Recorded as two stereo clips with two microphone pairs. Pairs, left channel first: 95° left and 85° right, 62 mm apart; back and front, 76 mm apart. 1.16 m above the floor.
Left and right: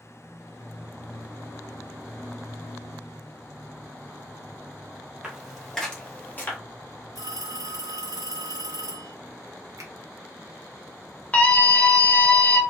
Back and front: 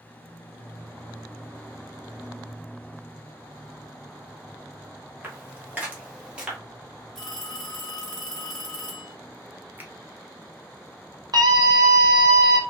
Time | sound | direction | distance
5.2 | footsteps | 20° right | 1.2 m
7.2 | a phone ringing | 75° left | 1.6 m
9.8 | a finger snap | 65° right | 0.8 m
11.3 | a scream | 30° left | 1.1 m